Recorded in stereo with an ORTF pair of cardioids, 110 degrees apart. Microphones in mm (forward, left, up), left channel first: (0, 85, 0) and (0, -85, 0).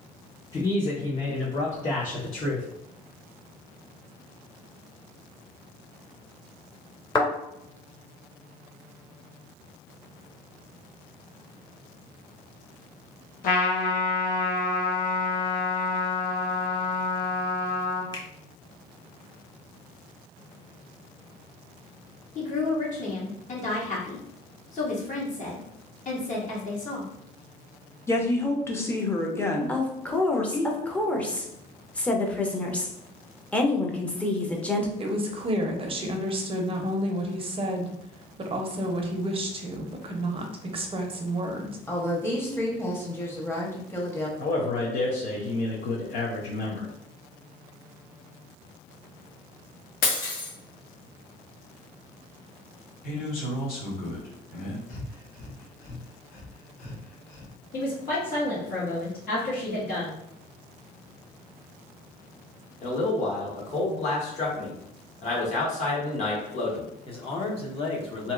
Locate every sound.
0.5 s a man speaking: 25° left, 0.8 m; by 2.7 s 60° left, 1.6 m
7.2 s a thud: 25° left, 1.9 m
13.4 s a trumpet: 60° left, 0.9 m
18.1 s a finger snap: 25° left, 0.8 m
22.4 s a woman speaking: 50° left, 1.5 m
28.1 s a woman speaking: 15° left, 0.8 m
29.7 s a woman speaking: 10° left, 0.7 m
35.0 s a woman speaking: 35° right, 0.7 m
41.9 s a woman speaking: 15° left, 1.1 m
44.4 s a man speaking: 65° left, 1.0 m
50.0 s breaking glass: 60° left, 1.3 m
53.0 s a man speaking: 65° left, 1.7 m
54.9 s breathing: 60° left, 1.2 m
57.7 s a woman speaking: 65° left, 1.4 m
62.8 s a man speaking: 45° left, 1.6 m
67.1 s a man speaking: 35° left, 0.9 m